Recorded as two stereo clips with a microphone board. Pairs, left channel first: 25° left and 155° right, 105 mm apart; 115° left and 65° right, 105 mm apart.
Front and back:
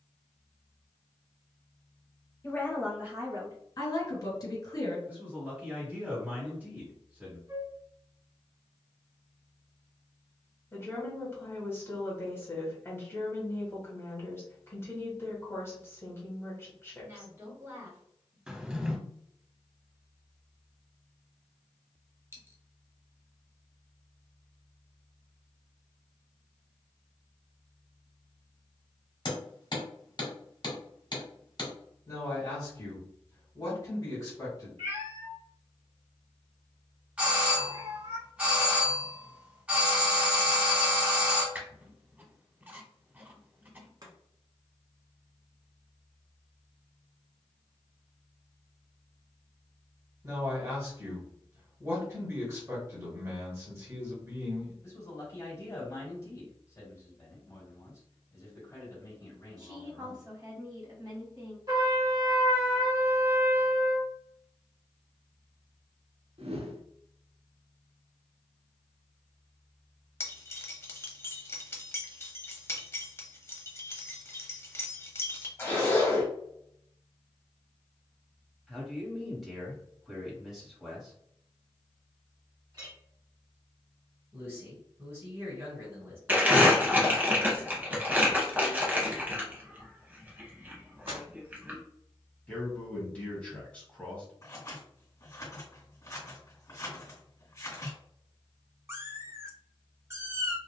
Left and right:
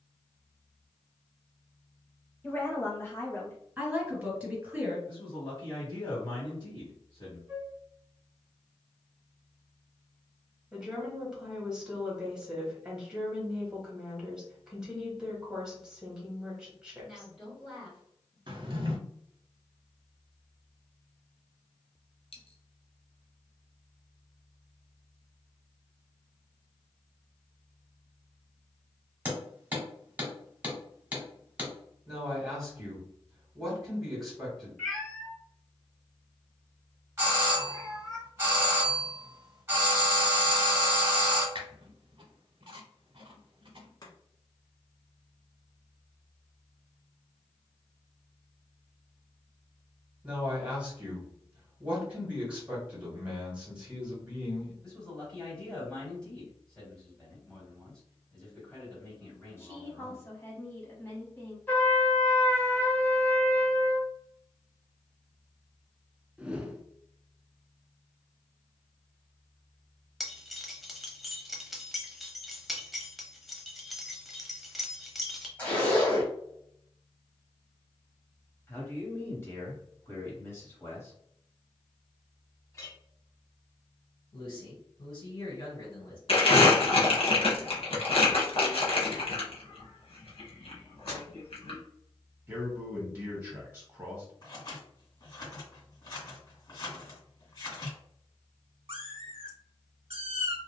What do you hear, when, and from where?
2.4 s a woman speaking: 50° left, 1.0 m; by 3.6 s 175° left, 1.5 m
3.8 s a woman speaking: 5° left, 1.9 m
5.1 s a man speaking: 140° left, 1.5 m
7.5 s a flute: 130° right, 1.7 m
10.7 s a woman speaking: 5° left, 1.3 m
17.0 s a woman speaking: 145° right, 1.7 m
18.5 s a drawer: 80° right, 0.6 m
22.3 s a dropped coin: 135° left, 0.8 m
29.2 s hammering: 5° left, 1.2 m
32.1 s a man speaking: 20° left, 1.5 m
34.8 s a cat meowing: 160° right, 1.3 m
37.2 s a doorbell: 100° right, 1.6 m
41.5 s a squeak: 90° right, 0.7 m
44.0 s chopping: 160° left, 1.0 m
50.2 s a man speaking: 135° right, 1.5 m
54.8 s a man speaking: 40° left, 1.8 m
59.6 s a woman speaking: 170° left, 1.5 m
61.7 s a trumpet: straight behind, 1.4 m
66.4 s a whoosh: 145° right, 0.5 m
70.2 s keys jangling: 20° left, 0.6 m
75.6 s a zipper: 55° left, 1.4 m
78.7 s a man speaking: 120° left, 1.4 m
82.7 s a clink: 165° left, 1.4 m
84.3 s a man speaking: 150° left, 1.5 m
86.3 s crumpling: 130° left, 1.2 m
91.1 s footsteps: 170° left, 1.3 m
92.5 s a man speaking: 35° right, 1.6 m
94.4 s scissors: 75° left, 2.0 m
98.9 s a cat meowing: 95° right, 0.6 m